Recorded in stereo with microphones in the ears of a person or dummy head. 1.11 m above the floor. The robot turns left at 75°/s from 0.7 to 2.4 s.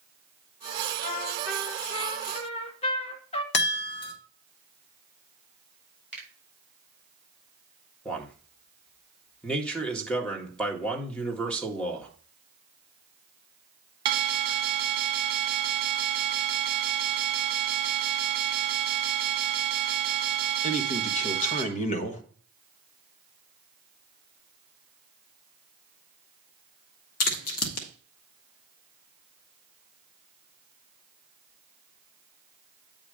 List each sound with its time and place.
1.0 s a trumpet: 140° left, 1.4 m; by 3.4 s 35° left, 1.4 m
3.5 s a chime: 55° left (ahead or behind), 1.2 m
6.1 s a finger snap: 5° right (ahead or behind), 4.5 m
8.1 s a man speaking: 5° left (ahead or behind), 1.7 m
14.1 s an alarm: 25° right (ahead or behind), 1.7 m
20.6 s a man speaking: 40° left (ahead or behind), 1.3 m
27.2 s a crack: 80° left, 1.5 m